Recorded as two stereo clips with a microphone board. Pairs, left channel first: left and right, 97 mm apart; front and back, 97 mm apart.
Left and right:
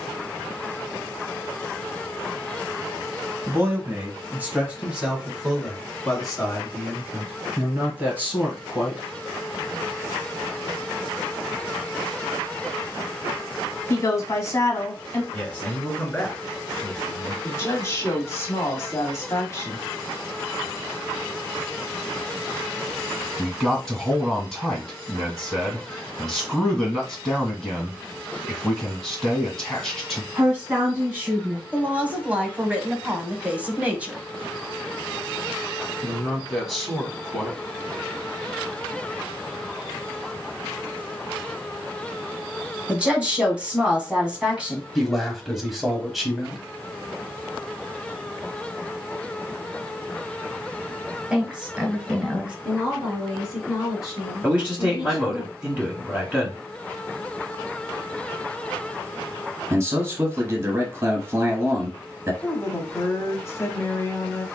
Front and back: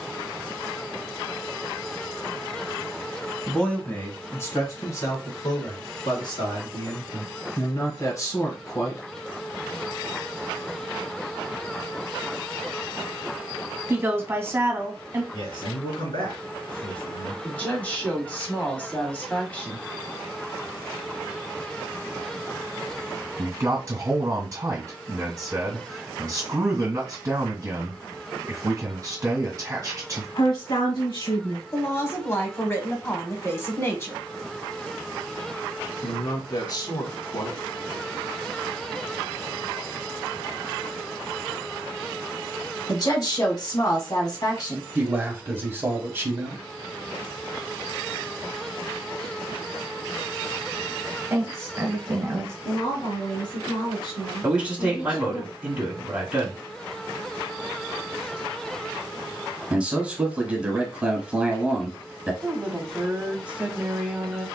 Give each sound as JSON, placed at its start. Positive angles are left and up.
{"t": 3.5, "sound": "a man speaking", "azimuth_deg": -75, "distance_m": 1.3}
{"t": 7.6, "sound": "a man speaking", "azimuth_deg": -30, "distance_m": 1.3}
{"t": 13.9, "sound": "a woman speaking", "azimuth_deg": 130, "distance_m": 1.3}
{"t": 15.3, "sound": "a man speaking", "azimuth_deg": 15, "distance_m": 3.0}
{"t": 17.4, "sound": "a woman speaking", "azimuth_deg": 60, "distance_m": 1.6}
{"t": 23.4, "sound": "a man speaking", "azimuth_deg": 180, "distance_m": 1.8}
{"t": 30.4, "sound": "a woman speaking", "azimuth_deg": -30, "distance_m": 2.0}
{"t": 31.7, "sound": "a woman speaking", "azimuth_deg": -30, "distance_m": 1.0}
{"t": 36.0, "sound": "a man speaking", "azimuth_deg": 0, "distance_m": 1.4}
{"t": 42.9, "sound": "a woman speaking", "azimuth_deg": -15, "distance_m": 1.9}
{"t": 45.0, "sound": "a man speaking", "azimuth_deg": -175, "distance_m": 1.1}
{"t": 51.3, "sound": "a woman speaking", "azimuth_deg": -160, "distance_m": 1.5}
{"t": 52.6, "sound": "a woman speaking", "azimuth_deg": -5, "distance_m": 2.0}
{"t": 54.4, "sound": "a man speaking", "azimuth_deg": -130, "distance_m": 1.4}
{"t": 59.7, "sound": "a man speaking", "azimuth_deg": -115, "distance_m": 1.1}
{"t": 62.4, "sound": "a woman speaking", "azimuth_deg": 115, "distance_m": 1.2}